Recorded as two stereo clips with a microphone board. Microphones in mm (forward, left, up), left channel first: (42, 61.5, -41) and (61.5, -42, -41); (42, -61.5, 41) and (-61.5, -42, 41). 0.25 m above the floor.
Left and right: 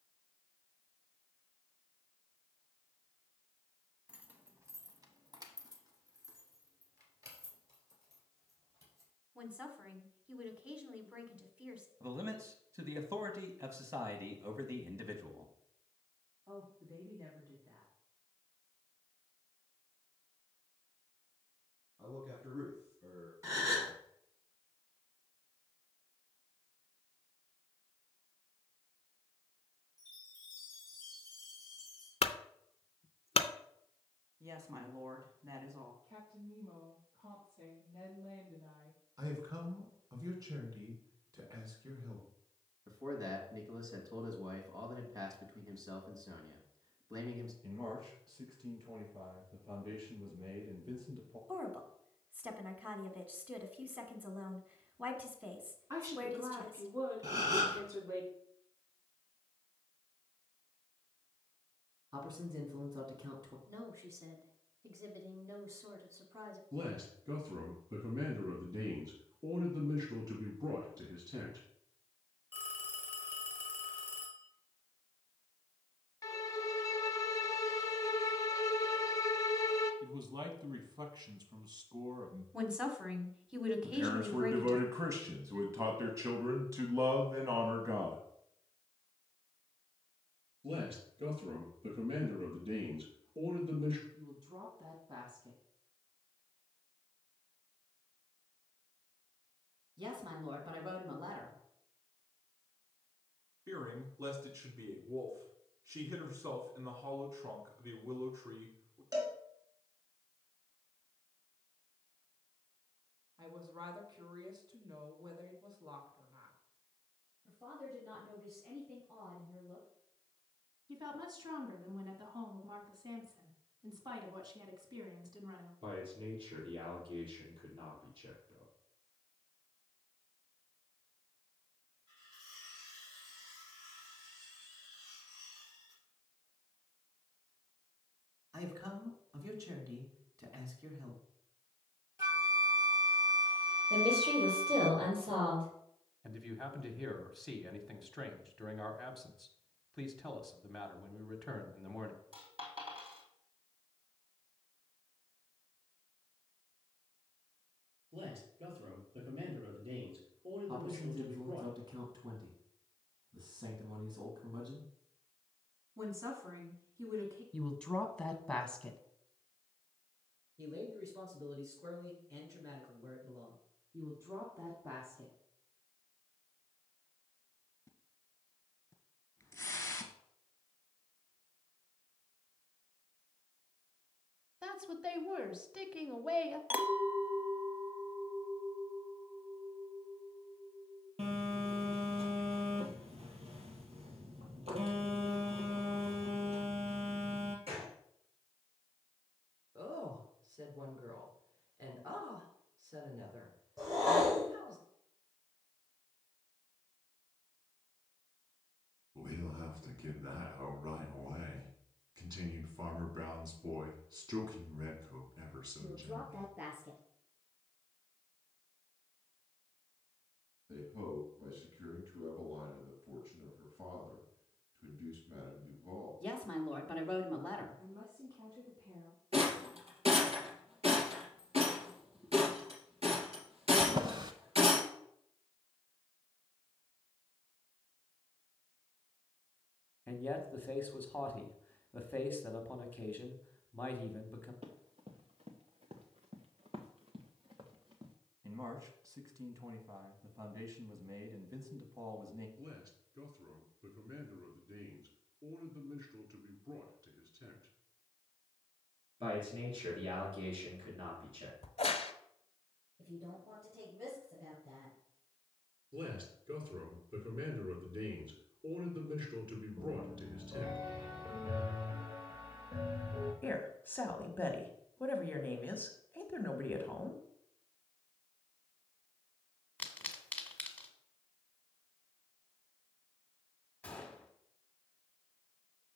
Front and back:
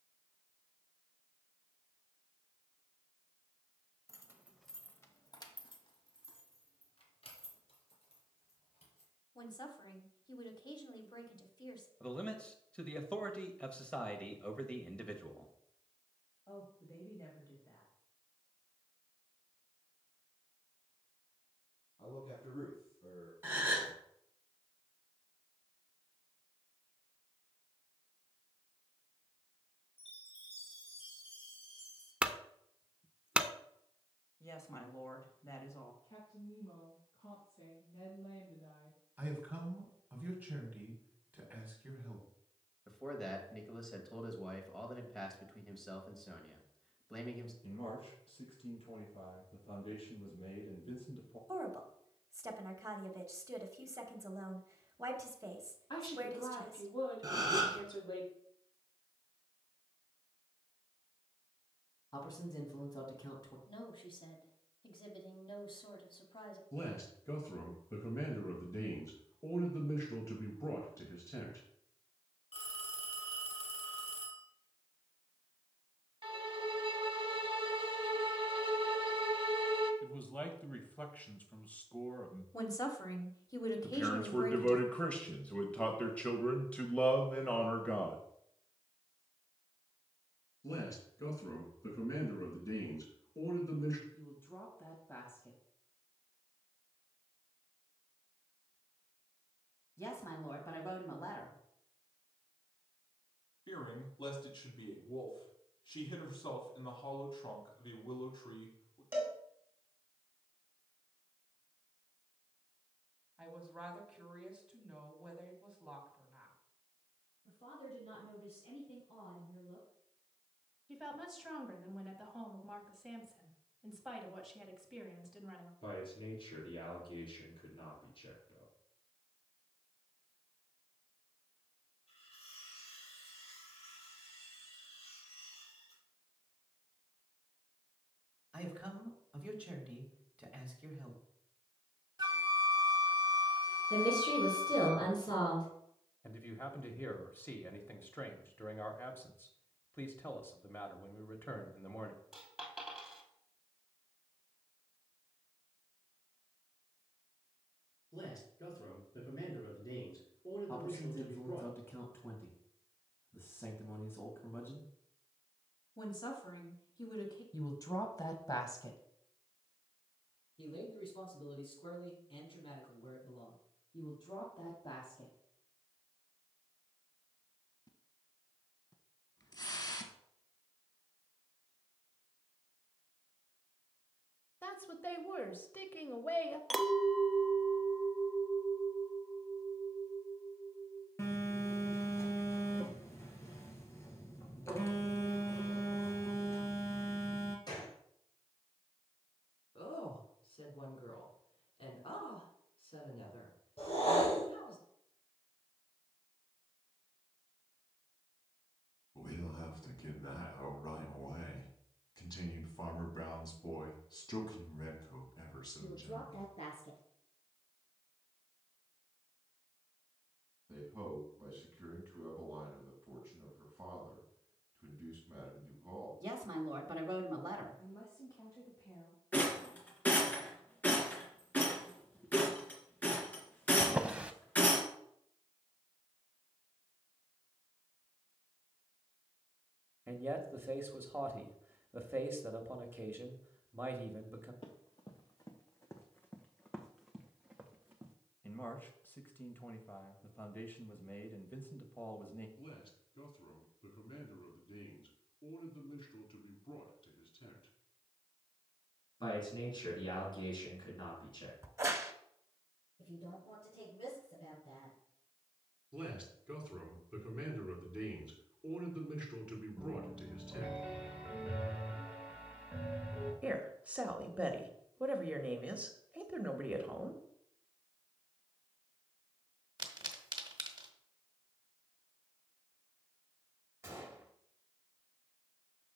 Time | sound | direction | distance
4.1 | keys jangling | 155° right | 0.9 m
9.3 | a woman speaking | 5° right | 1.3 m
12.0 | a man speaking | 80° right | 1.2 m
16.5 | a woman speaking | 45° right | 1.7 m
22.0 | a man speaking | 10° right | 3 m
23.4 | a gasp | 130° right | 2 m
30.0 | a chime | 30° right | 5 m
32.2 | a clunk | 95° left | 0.6 m
34.4 | a woman speaking | 45° right | 1.5 m
36.0 | a woman speaking | 45° right | 4 m
39.2 | a man speaking | 120° right | 2 m
42.9 | a man speaking | 95° right | 1.6 m
47.6 | a man speaking | 30° right | 4 m
51.5 | a woman speaking | 145° right | 1.4 m
55.9 | a woman speaking | 30° right | 2 m
57.2 | a gasp | 135° right | 2 m
62.1 | a man speaking | 50° right | 2.5 m
63.7 | a woman speaking | 25° right | 1.7 m
66.7 | a man speaking | 55° right | 1.4 m
72.5 | a phone ringing | 10° right | 2.0 m
76.2 | a violin | 145° left | 1.0 m
80.0 | a man speaking | 80° right | 1.3 m
82.5 | a woman speaking | 5° right | 1.2 m
83.8 | a man speaking | 80° right | 1.1 m
90.6 | a man speaking | 65° right | 3 m
94.1 | a woman speaking | 70° right | 2 m
100.0 | a woman speaking | 65° right | 2 m
103.7 | a man speaking | 30° right | 2 m
109.1 | a cowbell | 125° right | 2.5 m
113.4 | a woman speaking | 110° right | 2 m
117.5 | a woman speaking | 20° right | 4 m
120.9 | a woman speaking | 105° right | 1.9 m
125.8 | a man speaking | 45° right | 5 m
132.1 | cutlery clinking | 25° right | 4.5 m
138.5 | a man speaking | 120° right | 2 m
142.2 | a flute | 135° right | 1.8 m
143.9 | a woman speaking | 55° right | 4.5 m
146.2 | a man speaking | 15° left | 1.0 m
152.3 | a dropped coin | 105° right | 2.5 m
158.1 | a man speaking | 65° right | 3 m
160.7 | a man speaking | 70° right | 1.9 m
166.0 | a woman speaking | 30° right | 1.5 m
167.5 | a woman speaking | 25° left | 1.3 m
170.6 | a man speaking | 25° right | 3 m
173.9 | a woman speaking | 25° right | 1.5 m
177.9 | a splash | 35° left | 0.9 m
184.6 | a woman speaking | 20° right | 0.9 m
186.7 | a clink | 105° right | 0.6 m
191.2 | a phone buzzing | 75° right | 1.7 m
197.7 | a gunshot | 55° right | 4 m
199.8 | a woman speaking | 30° right | 2.5 m
203.8 | a whoosh | 25° right | 4 m
209.2 | a man speaking | 45° right | 2.5 m
215.8 | a woman speaking | 10° right | 4 m
220.7 | a man speaking | 125° right | 2.5 m
226.2 | a woman speaking | 170° left | 1.2 m
227.8 | a woman speaking | 55° right | 2 m
229.3 | a rattle | 85° right | 2 m
233.8 | a drawer | 110° right | 0.6 m
240.1 | a man speaking | 140° left | 1.0 m
244.6 | running footsteps | 50° right | 1.6 m
248.4 | a man speaking | 70° right | 1.2 m
252.6 | a man speaking | 30° right | 2 m
259.2 | a man speaking | 50° right | 3.5 m
261.6 | a crack | 110° left | 0.7 m
263.0 | a woman speaking | 25° right | 4.5 m
265.9 | a man speaking | 110° right | 2.5 m
269.8 | a piano | 120° right | 2.5 m
273.4 | a woman speaking | 120° left | 1.0 m
279.8 | a pop | 170° left | 1.2 m
283.8 | a gunshot | 160° left | 1.4 m